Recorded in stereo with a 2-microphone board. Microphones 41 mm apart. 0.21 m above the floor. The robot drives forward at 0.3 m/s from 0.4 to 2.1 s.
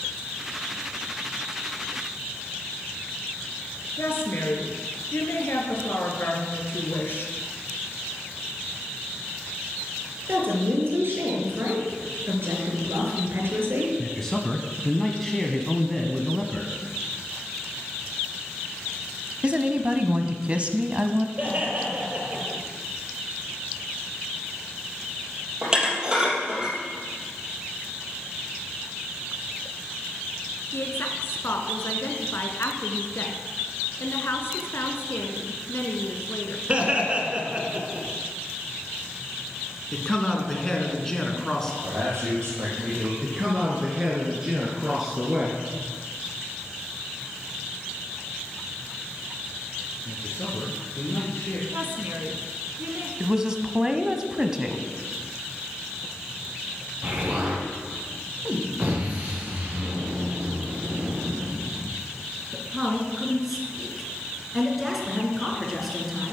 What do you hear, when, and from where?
4.0 s a woman speaking: 60° left (ahead or behind), 3.5 m
10.3 s a woman speaking: 55° right (ahead or behind), 4 m
14.0 s a man speaking: 10° left (ahead or behind), 1.2 m
19.4 s a woman speaking: 30° right (ahead or behind), 1.2 m
21.4 s laughter: 35° right (ahead or behind), 5 m
25.6 s dishes clattering: 20° right (ahead or behind), 4.5 m
30.7 s a woman speaking: 60° left (ahead or behind), 2.0 m
36.7 s laughter: 25° right (ahead or behind), 3 m
39.9 s a man speaking: 15° left (ahead or behind), 3 m
41.8 s a man speaking: 80° right, 7 m
43.2 s a man speaking: 15° right (ahead or behind), 2.5 m
50.0 s a man speaking: 70° left (ahead or behind), 3.5 m
51.7 s a woman speaking: 50° right (ahead or behind), 2 m
53.2 s a woman speaking: 15° right (ahead or behind), 1.2 m
57.0 s an explosion: 35° right (ahead or behind), 4.5 m
62.5 s a woman speaking: centre (ahead or behind), 3.5 m